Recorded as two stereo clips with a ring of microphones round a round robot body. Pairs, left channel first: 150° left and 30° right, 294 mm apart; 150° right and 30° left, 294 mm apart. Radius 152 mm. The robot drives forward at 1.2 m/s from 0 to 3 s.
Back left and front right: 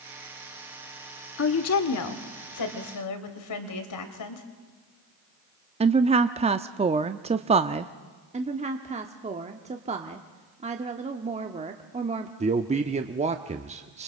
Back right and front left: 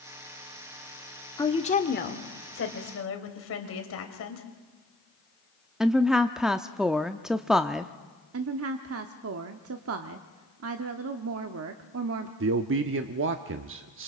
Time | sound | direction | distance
1.4 | a woman speaking | 135° left | 1.0 m
5.8 | a woman speaking | 55° right | 0.6 m
8.3 | a woman speaking | 30° left | 0.9 m
12.4 | a man speaking | 25° left | 0.8 m